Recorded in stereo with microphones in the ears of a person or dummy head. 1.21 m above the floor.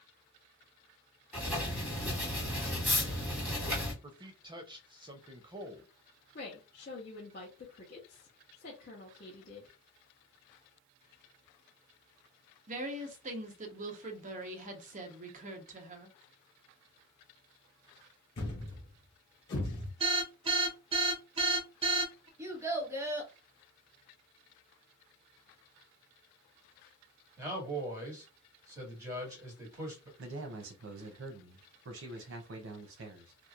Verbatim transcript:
Her feet touched something cold. Pray, shall you invite the crickets? Said Colonel Katydid. Various things that Wilfred Bury had said recurred to her. You go, girl. Now, boys, said the judge as they pushed... Madame, I suppose, had heard me, for she was halfway down the stairs.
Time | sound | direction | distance
1.3 | writing | 10° right (ahead or behind) | 1.8 m
4.0 | a man speaking | 25° right (ahead or behind) | 0.5 m
6.3 | a woman speaking | 50° left (ahead or behind) | 0.8 m
12.7 | a woman speaking | 45° right (ahead or behind) | 0.8 m
18.4 | a thud | 25° left (ahead or behind) | 0.6 m
20.0 | an alarm | 30° right (ahead or behind) | 0.9 m
22.4 | a child speaking | 20° right (ahead or behind) | 1.1 m
27.4 | a man speaking | 20° right (ahead or behind) | 1.8 m
30.2 | a man speaking | 70° right (ahead or behind) | 0.6 m